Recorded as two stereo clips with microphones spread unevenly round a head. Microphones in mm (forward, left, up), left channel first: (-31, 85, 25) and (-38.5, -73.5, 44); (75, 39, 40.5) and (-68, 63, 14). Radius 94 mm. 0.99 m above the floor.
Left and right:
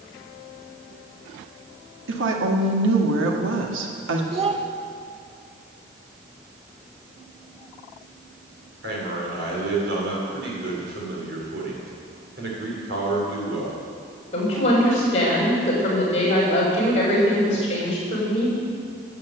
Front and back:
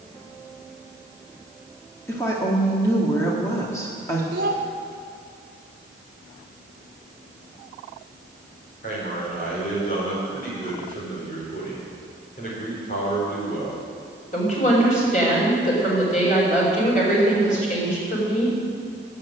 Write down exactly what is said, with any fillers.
If I only knew where it was. Uh, Hammer and I lived on a pretty good familiar footing, and agreed tolerably well. Don't you understand that from the day I left you, everything has changed for me?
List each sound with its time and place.
2.1 s a woman speaking: 85° right, 1.8 m
4.3 s a child speaking: 145° right, 2 m
8.8 s a man speaking: 60° right, 4 m
14.3 s a woman speaking: 25° left, 5.5 m